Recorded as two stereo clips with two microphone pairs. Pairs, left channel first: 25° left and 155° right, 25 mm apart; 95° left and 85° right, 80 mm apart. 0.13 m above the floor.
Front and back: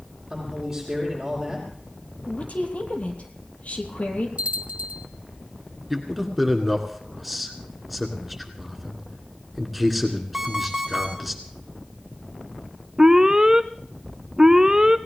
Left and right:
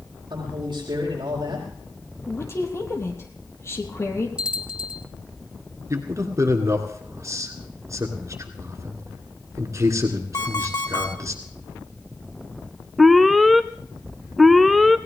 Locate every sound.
0.3 s a man speaking: 65° right, 4.5 m
2.3 s a woman speaking: 45° left, 3 m
4.4 s a bell: 160° right, 2 m
5.9 s a man speaking: 70° right, 2 m
10.3 s an alarm clock: 135° left, 6 m
13.0 s an alarm: 175° right, 0.8 m